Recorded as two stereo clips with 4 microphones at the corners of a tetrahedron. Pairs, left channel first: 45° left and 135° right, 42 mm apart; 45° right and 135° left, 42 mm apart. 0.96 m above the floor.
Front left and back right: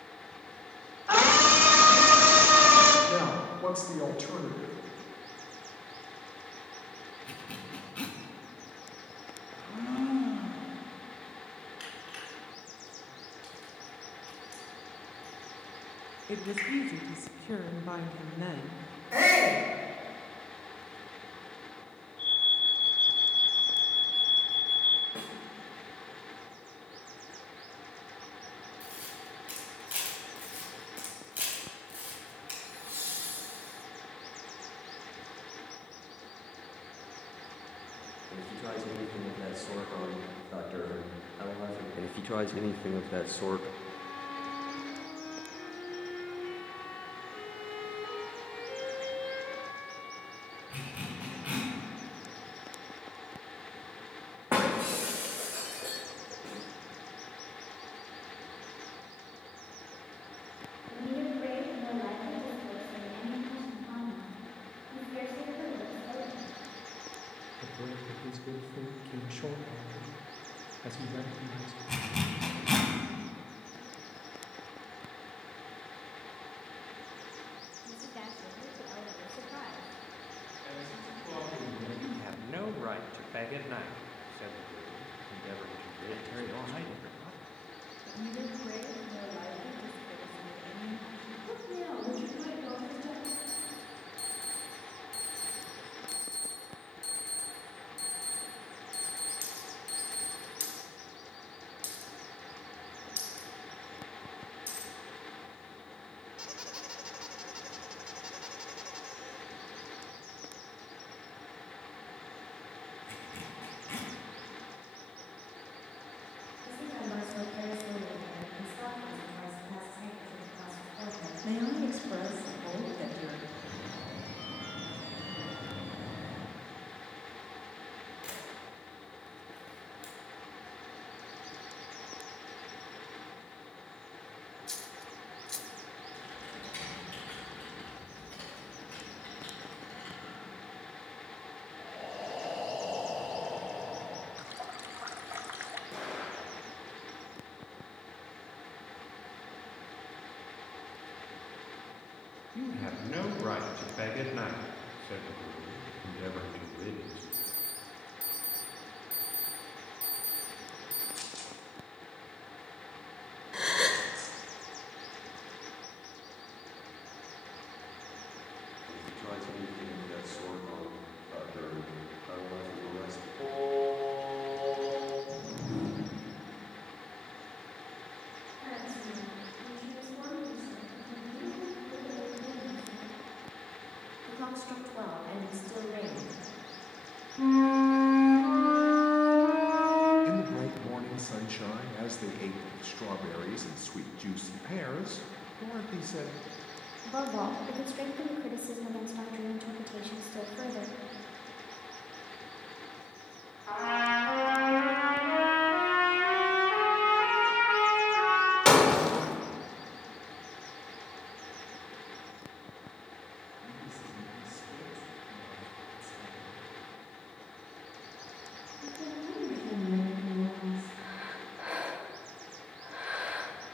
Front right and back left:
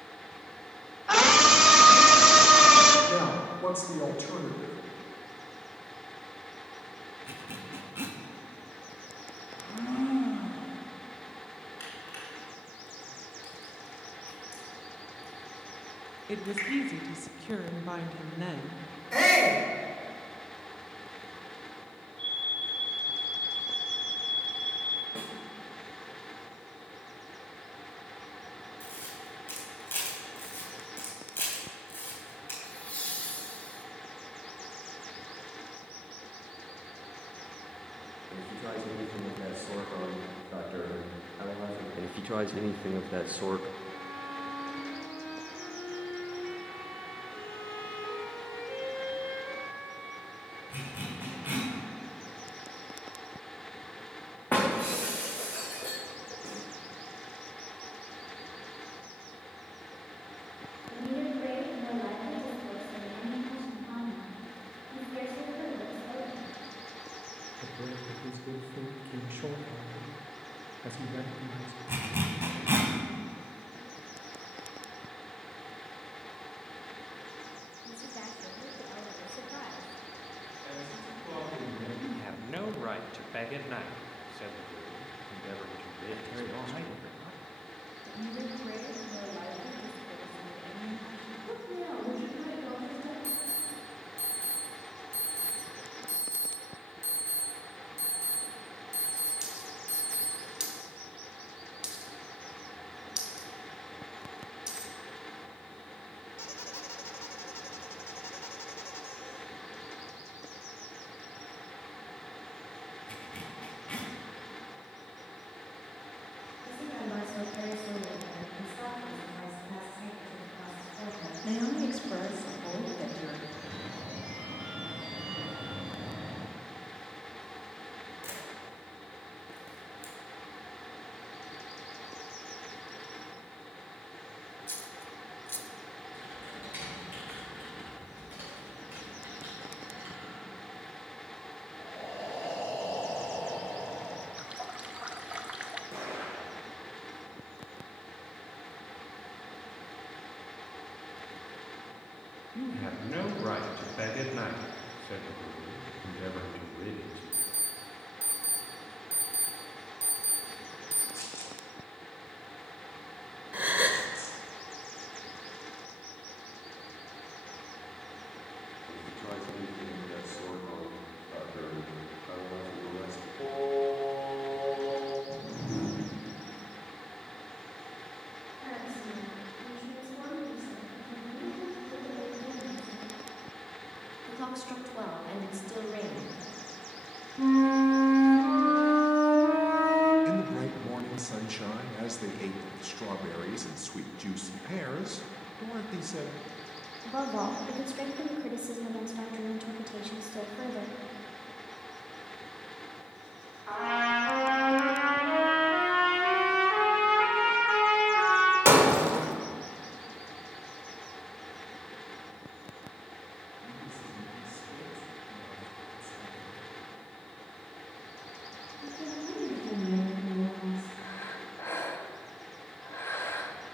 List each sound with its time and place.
1.1 s a scream: 150° right, 1.5 m
3.1 s a woman speaking: 15° right, 1.4 m
7.2 s a zipper: 105° left, 0.9 m
9.5 s a blender: 15° right, 1.3 m
11.8 s crushing: 65° right, 3 m
16.3 s a woman speaking: 45° left, 0.6 m
19.1 s a shout: 125° right, 3 m
22.2 s an alarm: 5° left, 1.3 m
25.1 s a snare drum: straight behind, 1.5 m
28.8 s a camera shutter: 85° right, 3 m
32.6 s laughter: 100° right, 0.7 m
38.3 s a man speaking: 145° left, 1.5 m
42.0 s a man speaking: 85° left, 0.5 m
43.8 s a violin: 100° left, 3 m
50.7 s a zipper: 175° left, 3.5 m
54.5 s breaking glass: 100° right, 4 m
56.4 s a snare drum: 155° left, 3 m
60.9 s a woman speaking: 170° left, 3.5 m
67.6 s a man speaking: 160° left, 1.1 m
71.9 s a zipper: 125° left, 1.4 m
77.8 s a woman speaking: 20° right, 1.1 m
80.6 s a man speaking: 110° left, 3.5 m
82.0 s a man speaking: 130° right, 0.8 m
86.1 s a man speaking: 155° left, 0.5 m
88.1 s a woman speaking: 90° left, 1.4 m
91.5 s a woman speaking: 140° left, 3 m
93.2 s an alarm: 125° left, 3.5 m
99.4 s a dropped coin: 155° right, 1.6 m
106.4 s a squeak: 70° right, 0.7 m
113.1 s a zipper: 20° left, 1.0 m
116.7 s a woman speaking: 110° right, 4.5 m
121.4 s a woman speaking: 120° right, 1.6 m
123.5 s a phone ringing: 60° left, 2 m
128.2 s a camera shutter: 160° left, 2 m
134.7 s a dropped coin: 30° right, 0.8 m
136.1 s typing on a keyboard: 95° left, 4.5 m
141.8 s breathing: 55° right, 3 m
144.4 s a running tap: 160° right, 0.5 m
145.9 s an explosion: 140° left, 3 m
152.6 s a man speaking: straight ahead, 1.1 m
157.3 s an alarm: 175° left, 3 m
161.1 s tearing paper: 45° right, 2.5 m
163.5 s a gasp: 160° left, 0.8 m
168.9 s a man speaking: 45° right, 1.8 m
173.4 s singing: 80° right, 2.5 m
175.2 s a whoosh: 90° right, 4.5 m
178.6 s a woman speaking: 155° right, 3 m
184.3 s a woman speaking: 145° right, 1.8 m
187.4 s a flute: 150° left, 1.8 m
190.2 s a man speaking: 65° left, 0.7 m
197.1 s a woman speaking: 170° right, 1.0 m
203.7 s a trumpet: 55° left, 4 m
208.7 s breaking glass: 120° left, 1.1 m
213.6 s a man speaking: 150° left, 1.8 m
218.8 s a woman speaking: 135° right, 2 m
221.0 s breathing: 75° right, 0.7 m